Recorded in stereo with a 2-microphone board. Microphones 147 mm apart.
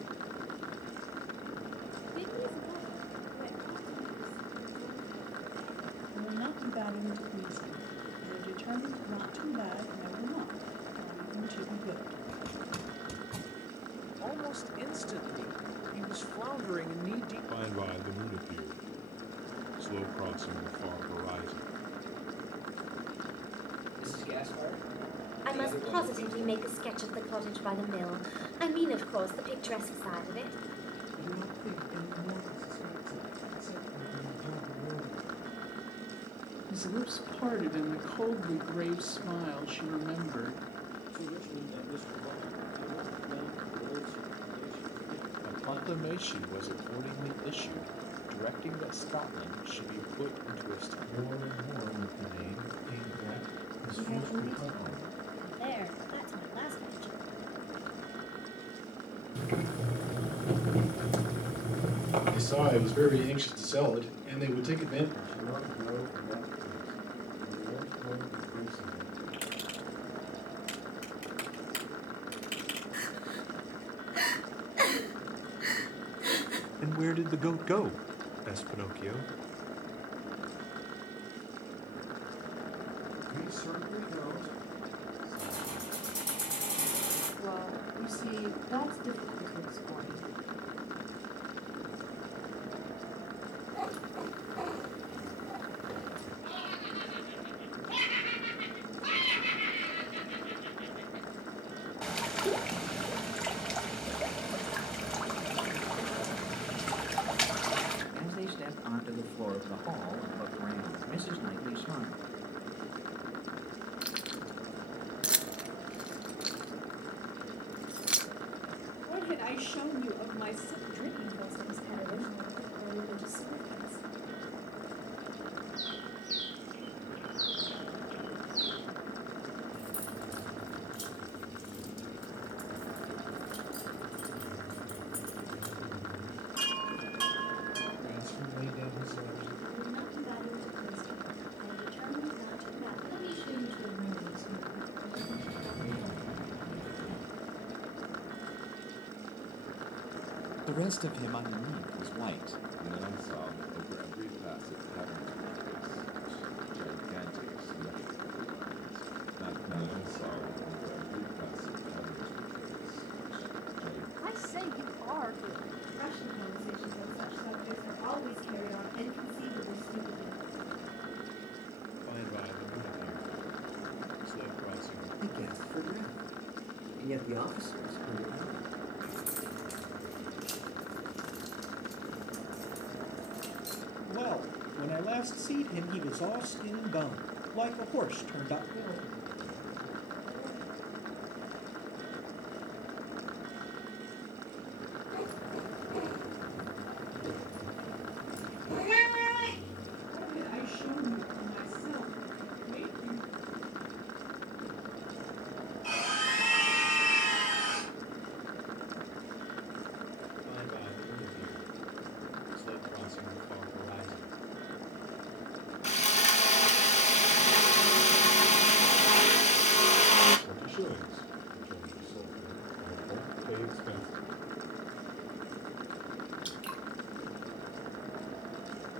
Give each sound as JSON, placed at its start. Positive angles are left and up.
{"t": 2.1, "sound": "a woman speaking", "side_deg": 35, "distance_m": 0.5}
{"t": 6.2, "sound": "a woman speaking", "side_deg": -65, "distance_m": 2.0}
{"t": 12.3, "sound": "a zipper", "side_deg": -40, "distance_m": 3.5}
{"t": 14.2, "sound": "a woman speaking", "side_deg": 0, "distance_m": 0.7}
{"t": 17.5, "sound": "a man speaking", "side_deg": -50, "distance_m": 0.6}
{"t": 24.0, "sound": "a man speaking", "side_deg": 45, "distance_m": 8.5}
{"t": 25.4, "sound": "a woman speaking", "side_deg": 5, "distance_m": 1.7}
{"t": 31.2, "sound": "a woman speaking", "side_deg": 70, "distance_m": 7.0}
{"t": 36.7, "sound": "a woman speaking", "side_deg": -10, "distance_m": 1.5}
{"t": 41.1, "sound": "a man speaking", "side_deg": 35, "distance_m": 7.5}
{"t": 45.4, "sound": "a man speaking", "side_deg": 45, "distance_m": 0.8}
{"t": 51.1, "sound": "a man speaking", "side_deg": 30, "distance_m": 5.0}
{"t": 54.0, "sound": "a woman speaking", "side_deg": 60, "distance_m": 5.5}
{"t": 55.6, "sound": "a woman speaking", "side_deg": 50, "distance_m": 1.1}
{"t": 59.4, "sound": "boiling", "side_deg": -75, "distance_m": 3.0}
{"t": 62.3, "sound": "a man speaking", "side_deg": -5, "distance_m": 3.5}
{"t": 65.1, "sound": "a man speaking", "side_deg": 30, "distance_m": 4.0}
{"t": 69.3, "sound": "tapping", "side_deg": -70, "distance_m": 3.0}
{"t": 72.9, "sound": "crying", "side_deg": -85, "distance_m": 1.6}
{"t": 76.8, "sound": "a man speaking", "side_deg": -5, "distance_m": 0.7}
{"t": 83.3, "sound": "a man speaking", "side_deg": 75, "distance_m": 7.0}
{"t": 85.4, "sound": "keys jangling", "side_deg": 35, "distance_m": 6.5}
{"t": 87.4, "sound": "a woman speaking", "side_deg": 25, "distance_m": 4.0}
{"t": 93.7, "sound": "a cat meowing", "side_deg": 0, "distance_m": 2.0}
{"t": 96.4, "sound": "laughter", "side_deg": 50, "distance_m": 4.5}
{"t": 102.0, "sound": "a bird", "side_deg": 5, "distance_m": 1.5}
{"t": 108.1, "sound": "a man speaking", "side_deg": -10, "distance_m": 1.1}
{"t": 114.0, "sound": "keys jangling", "side_deg": -10, "distance_m": 0.5}
{"t": 119.1, "sound": "a woman speaking", "side_deg": 55, "distance_m": 1.5}
{"t": 120.9, "sound": "a woman speaking", "side_deg": -55, "distance_m": 3.0}
{"t": 125.8, "sound": "a bird", "side_deg": -60, "distance_m": 2.0}
{"t": 129.7, "sound": "keys jangling", "side_deg": -35, "distance_m": 3.5}
{"t": 136.6, "sound": "a chime", "side_deg": -35, "distance_m": 2.5}
{"t": 138.0, "sound": "a man speaking", "side_deg": 75, "distance_m": 7.5}
{"t": 139.7, "sound": "a woman speaking", "side_deg": -55, "distance_m": 4.0}
{"t": 143.0, "sound": "a woman speaking", "side_deg": 80, "distance_m": 5.0}
{"t": 145.2, "sound": "a bell", "side_deg": 45, "distance_m": 5.5}
{"t": 150.7, "sound": "a man speaking", "side_deg": 35, "distance_m": 0.6}
{"t": 152.8, "sound": "a man speaking", "side_deg": 5, "distance_m": 1.0}
{"t": 159.6, "sound": "a man speaking", "side_deg": 50, "distance_m": 8.0}
{"t": 164.2, "sound": "a woman speaking", "side_deg": -20, "distance_m": 0.7}
{"t": 166.0, "sound": "a woman speaking", "side_deg": 50, "distance_m": 6.0}
{"t": 172.1, "sound": "a man speaking", "side_deg": 75, "distance_m": 0.7}
{"t": 175.2, "sound": "a man speaking", "side_deg": -80, "distance_m": 1.4}
{"t": 179.0, "sound": "keys jangling", "side_deg": 0, "distance_m": 1.8}
{"t": 184.1, "sound": "a man speaking", "side_deg": 55, "distance_m": 0.9}
{"t": 188.7, "sound": "a man speaking", "side_deg": 55, "distance_m": 4.5}
{"t": 195.1, "sound": "a cat meowing", "side_deg": 60, "distance_m": 5.5}
{"t": 200.1, "sound": "a woman speaking", "side_deg": 80, "distance_m": 6.0}
{"t": 205.8, "sound": "a scream", "side_deg": 60, "distance_m": 8.0}
{"t": 210.5, "sound": "a man speaking", "side_deg": 75, "distance_m": 2.0}
{"t": 215.8, "sound": "sawing", "side_deg": 50, "distance_m": 0.7}
{"t": 220.5, "sound": "a man speaking", "side_deg": 45, "distance_m": 1.5}
{"t": 226.4, "sound": "dripping", "side_deg": -10, "distance_m": 1.6}